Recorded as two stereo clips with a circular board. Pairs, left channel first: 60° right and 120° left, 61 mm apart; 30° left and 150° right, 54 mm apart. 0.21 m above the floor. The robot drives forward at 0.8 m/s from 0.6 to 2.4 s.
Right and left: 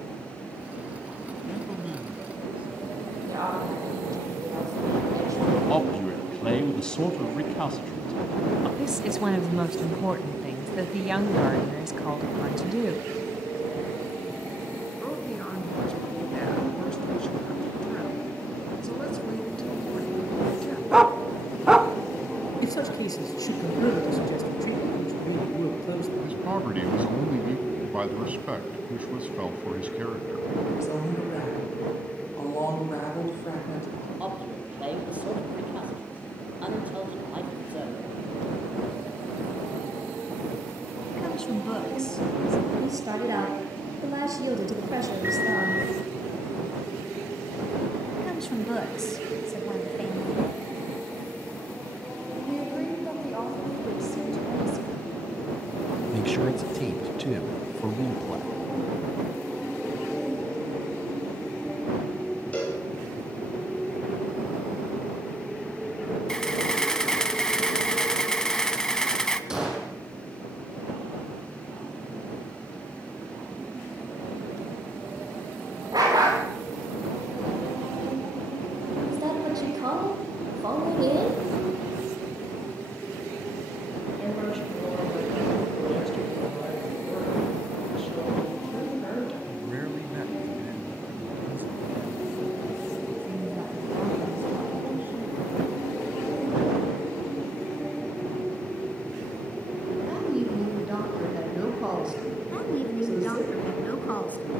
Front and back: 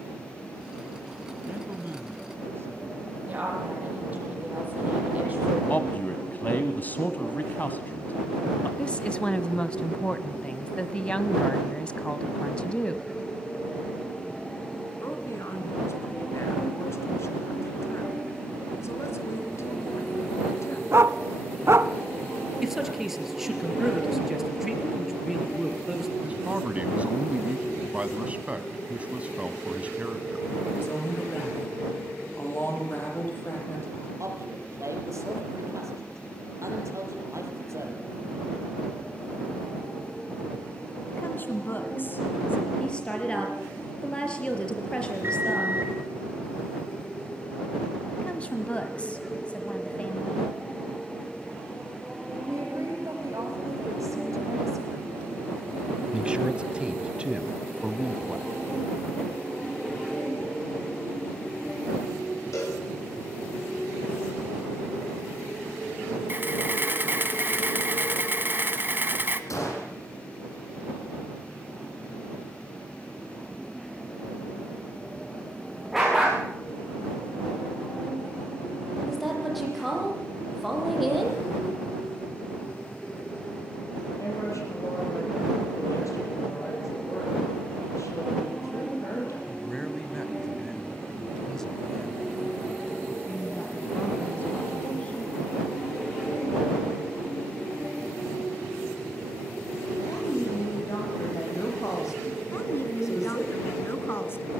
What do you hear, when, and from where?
1.5 s a man speaking: 165° right, 1.2 m; by 3.2 s 175° right, 1.7 m
3.3 s a woman speaking: 150° left, 9 m
5.7 s a man speaking: 10° left, 1.2 m
8.8 s a woman speaking: 55° left, 1.0 m
15.0 s a woman speaking: 15° left, 3 m
20.9 s a dog barking: 160° right, 0.9 m
22.6 s a man speaking: 65° right, 3.5 m
26.2 s a man speaking: 170° left, 1.5 m
30.7 s a woman speaking: 15° right, 9 m
34.2 s a man speaking: 170° right, 5 m
41.2 s a woman speaking: 15° left, 1.6 m
42.8 s a woman speaking: 100° left, 4 m
45.2 s a microwave: 170° left, 2 m
48.2 s a woman speaking: 15° left, 1.5 m
52.5 s a woman speaking: 145° right, 8.5 m
56.1 s a man speaking: 145° right, 1.0 m
62.5 s a cowbell: 10° left, 8 m
66.3 s a camera shutter: 135° right, 1.7 m
69.5 s a gunshot: 40° left, 6 m
75.9 s a dog barking: 125° left, 9 m
79.1 s a woman speaking: 120° left, 7 m
84.2 s a woman speaking: 25° left, 6.5 m
89.5 s a man speaking: 95° left, 1.2 m
93.2 s a woman speaking: 80° left, 2 m
100.1 s a woman speaking: 45° left, 7.5 m
102.5 s a woman speaking: straight ahead, 2 m